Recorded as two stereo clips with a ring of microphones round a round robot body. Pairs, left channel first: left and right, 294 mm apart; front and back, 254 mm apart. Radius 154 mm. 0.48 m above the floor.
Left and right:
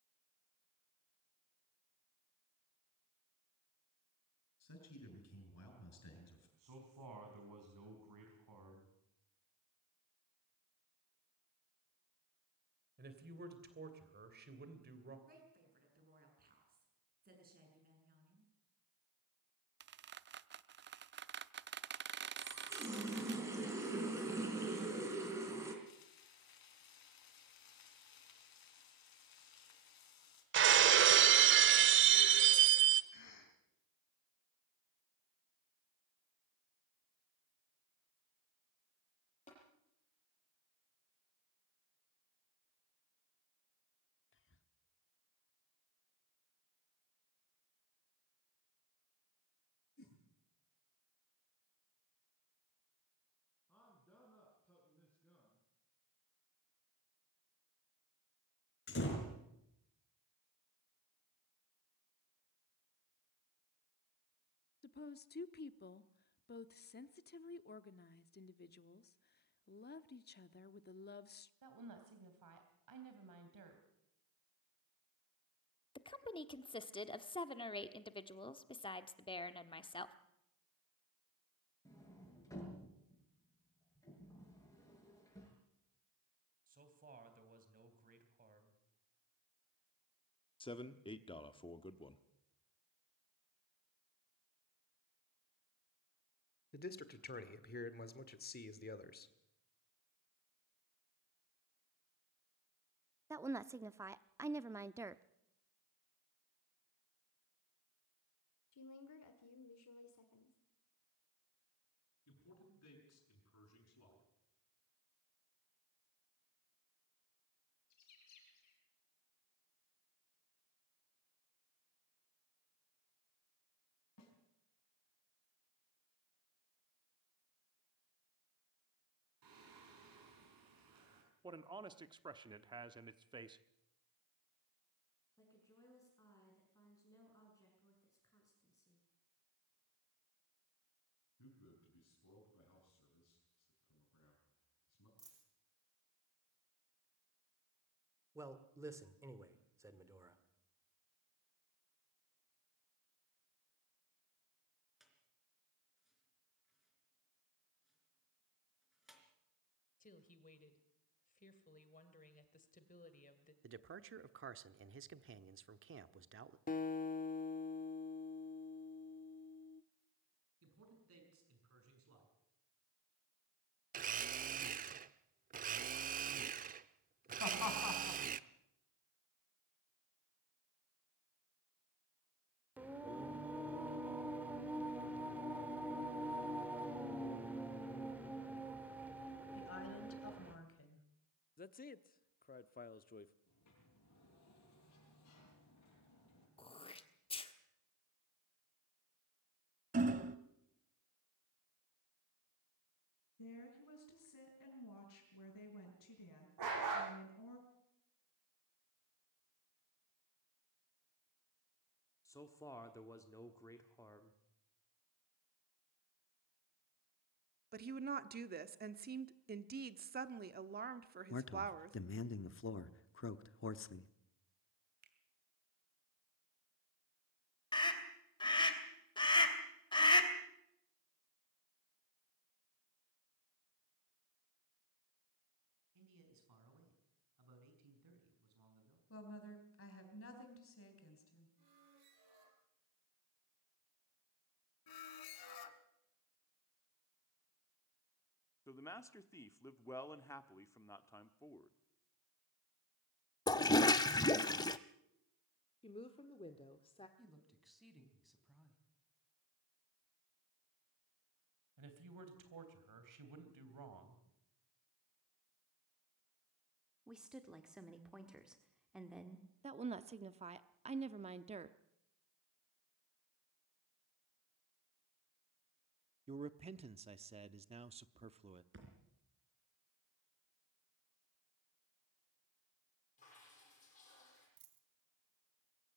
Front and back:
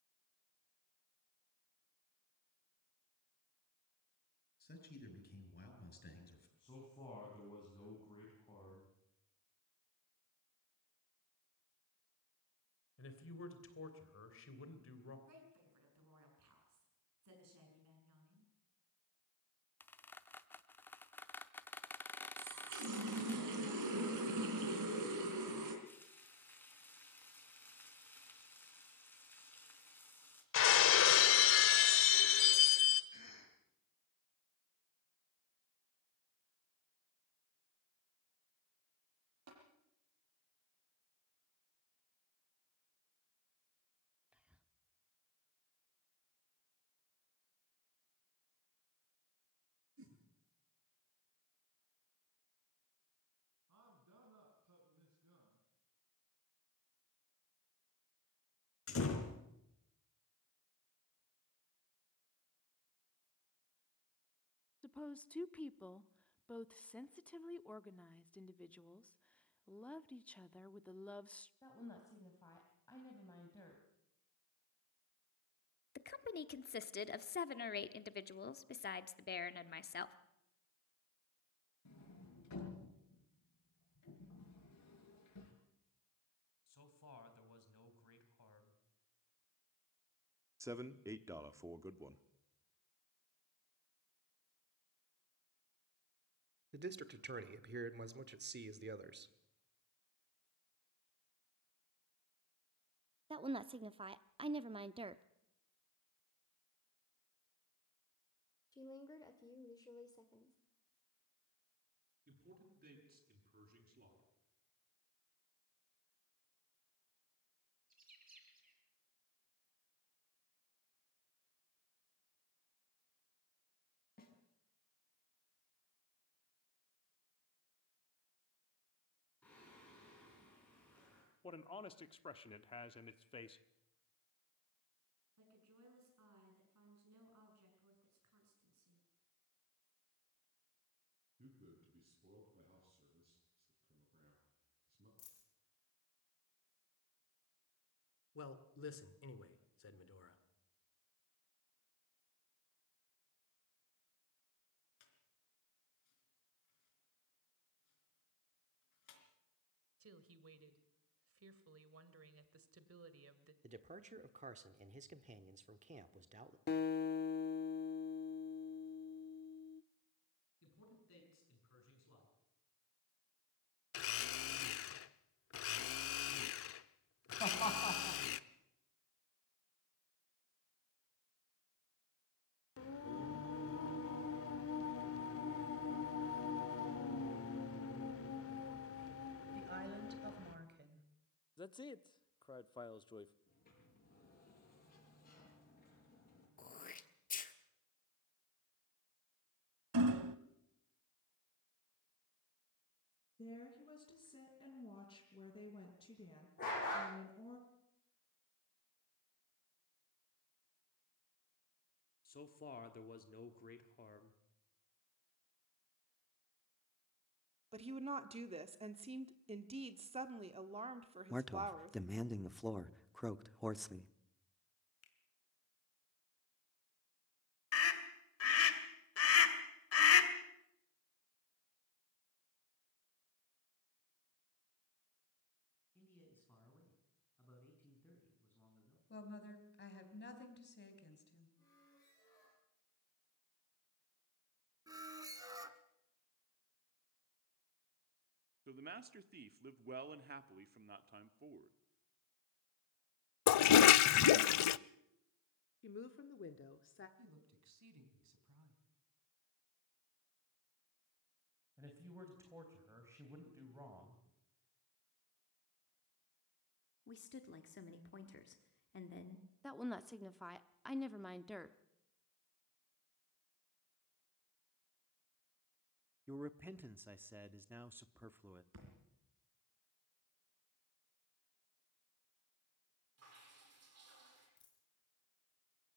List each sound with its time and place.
4.6 s a man speaking: 50° left, 7 m
6.6 s a man speaking: 75° right, 4.5 m
13.0 s a man speaking: 35° right, 3 m
15.3 s a woman speaking: 150° right, 7.5 m
19.8 s a squeak: 75° right, 0.7 m
22.4 s a running tap: 170° right, 4 m
25.9 s frying: 80° left, 4 m
30.5 s breaking glass: 40° right, 1.2 m
33.1 s a cough: 55° left, 5.5 m
39.5 s tapping: 155° left, 7.5 m
44.3 s whispering: 95° left, 1.0 m
50.0 s a whoosh: 150° left, 9.5 m
53.7 s a man speaking: 175° left, 5 m
58.9 s a door slam: 35° left, 5.5 m
64.8 s a woman speaking: 80° left, 0.9 m
71.6 s a woman speaking: 80° right, 2.5 m
76.0 s a woman speaking: 25° left, 1.1 m
81.8 s a sliding door: 10° left, 6 m
86.7 s a man speaking: 30° right, 3 m
90.6 s a man speaking: 125° left, 1.2 m
96.7 s a man speaking: 140° left, 1.6 m
103.3 s a woman speaking: 155° right, 0.7 m
108.7 s a woman speaking: 75° left, 1.6 m
112.3 s a man speaking: 130° left, 7 m
117.9 s a bird: 125° left, 6 m
124.2 s a snare drum: 55° left, 5 m
129.4 s singing: 85° right, 7 m
131.4 s a man speaking: 35° right, 1.1 m
135.4 s a woman speaking: 170° left, 6.5 m
141.4 s a man speaking: 125° left, 6 m
145.2 s a dropped coin: 10° right, 6 m
148.3 s a man speaking: 10° right, 2 m
155.0 s a squeak: straight ahead, 3.5 m
160.0 s a woman speaking: 150° left, 2.0 m
163.6 s a man speaking: 125° right, 1.0 m
166.7 s a guitar: 35° left, 0.8 m
170.6 s a man speaking: 45° right, 7 m
173.9 s a blender: 30° right, 0.7 m
177.4 s laughter: 65° left, 5.5 m
182.8 s singing: 5° right, 2 m
189.6 s a woman speaking: 135° left, 3 m
191.6 s a man speaking: 60° left, 0.8 m
193.5 s a sliding door: 55° left, 6 m
196.6 s throat clearing: 30° left, 1.4 m
199.9 s hammering: 155° right, 0.9 m
203.4 s a woman speaking: 65° left, 5.5 m
206.6 s a dog barking: 65° right, 9.5 m
212.2 s a man speaking: 15° left, 1.4 m
217.7 s a woman speaking: 125° right, 1.1 m
221.3 s a man speaking: 90° left, 0.9 m
225.0 s a finger snap: 35° right, 2 m
227.7 s a scream: 15° left, 2.5 m
235.9 s a man speaking: 85° right, 5.5 m
239.1 s a woman speaking: 45° left, 4.5 m
241.6 s a squeak: 80° right, 5 m
244.9 s a squeak: 105° left, 1.4 m
248.7 s a man speaking: 165° left, 1.0 m
253.5 s a toilet flushing: 15° left, 0.5 m
255.8 s a woman speaking: 20° left, 1.2 m
257.2 s a woman speaking: straight behind, 3 m
261.8 s a man speaking: 100° right, 3.5 m
267.1 s a woman speaking: 5° right, 1.4 m
269.6 s a woman speaking: 90° right, 0.7 m
276.3 s a man speaking: 110° right, 0.7 m
278.7 s a thud: 145° right, 4 m
283.2 s dripping: 155° left, 9.5 m
284.6 s a dropped coin: 75° right, 2 m